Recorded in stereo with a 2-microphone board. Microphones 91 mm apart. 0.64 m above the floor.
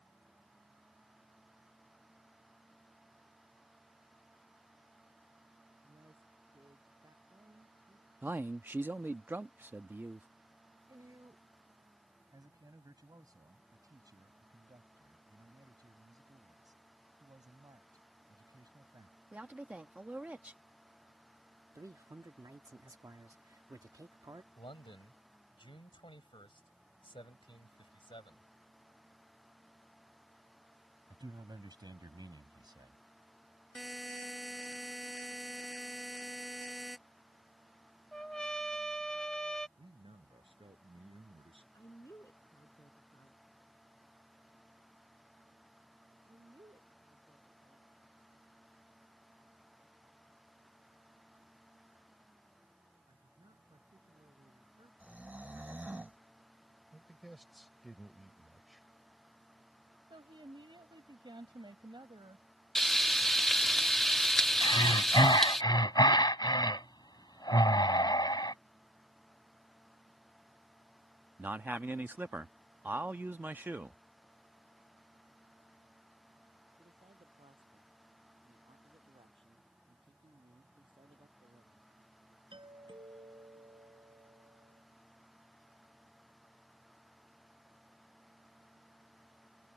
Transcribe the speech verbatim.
Lying, she's only drunk, said the youth. As a piano virtuoso, a teacher, a conductor, and a editor of musical works, he was a marked educational factor. We ought to be thankful we're rich. Three hundred knights and esquires were to take part. London, June twenty-first, seventeen fifty-seven. I do not understand your meaning, he said. Guests didn't eat much. So he immediately began to make another. Not having any slipper, I'll use my shoe.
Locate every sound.
5.8 s a woman speaking: 45° right (ahead or behind)
8.2 s a man speaking: 25° right (ahead or behind)
10.9 s a woman speaking: 40° right (ahead or behind)
12.3 s a man speaking: 45° right (ahead or behind)
19.3 s a woman speaking: 15° right (ahead or behind)
21.8 s a man speaking: 40° right (ahead or behind)
24.6 s a man speaking: 70° left (ahead or behind)
31.1 s a man speaking: 55° right (ahead or behind)
33.8 s a buzzer: centre (ahead or behind)
38.1 s a trumpet: 5° left (ahead or behind)
39.8 s a man speaking: 80° right
41.8 s a woman speaking: 35° left (ahead or behind)
46.2 s a woman speaking: 50° right (ahead or behind)
53.1 s a man speaking: 60° right (ahead or behind)
55.0 s snoring: 20° right (ahead or behind)
56.9 s a man speaking: 5° right (ahead or behind)
60.1 s a woman speaking: 65° right (ahead or behind)
62.8 s frying: 5° left (ahead or behind)
64.6 s breathing: 50° left (ahead or behind)
71.4 s a man speaking: 20° right (ahead or behind)
76.8 s a man speaking: 70° right (ahead or behind)
82.5 s a doorbell: 75° right (ahead or behind)